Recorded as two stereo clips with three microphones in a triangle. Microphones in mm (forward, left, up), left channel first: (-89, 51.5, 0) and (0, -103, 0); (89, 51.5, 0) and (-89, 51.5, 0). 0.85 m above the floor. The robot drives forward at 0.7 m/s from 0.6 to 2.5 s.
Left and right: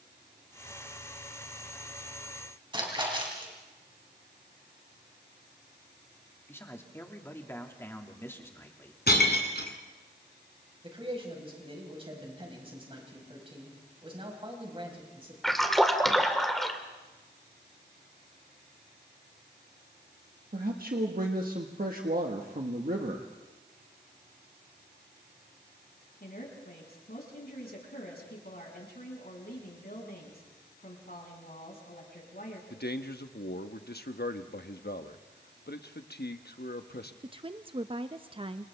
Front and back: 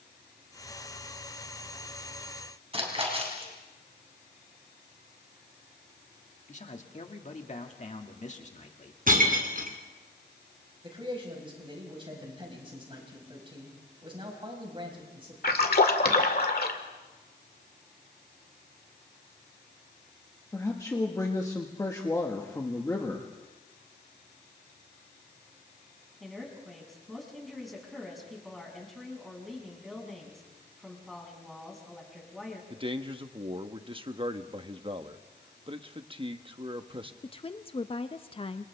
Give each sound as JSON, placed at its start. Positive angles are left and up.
{"t": 2.7, "sound": "a splash", "azimuth_deg": -125, "distance_m": 4.0}
{"t": 6.5, "sound": "a man speaking", "azimuth_deg": 45, "distance_m": 1.9}
{"t": 9.1, "sound": "breaking glass", "azimuth_deg": 140, "distance_m": 2.5}
{"t": 10.8, "sound": "a man speaking", "azimuth_deg": -120, "distance_m": 4.5}
{"t": 15.4, "sound": "a splash", "azimuth_deg": 30, "distance_m": 1.9}
{"t": 20.5, "sound": "a man speaking", "azimuth_deg": -70, "distance_m": 1.3}
{"t": 26.2, "sound": "a woman speaking", "azimuth_deg": 90, "distance_m": 6.0}
{"t": 32.7, "sound": "a man speaking", "azimuth_deg": 120, "distance_m": 1.0}
{"t": 37.2, "sound": "a woman speaking", "azimuth_deg": -30, "distance_m": 0.6}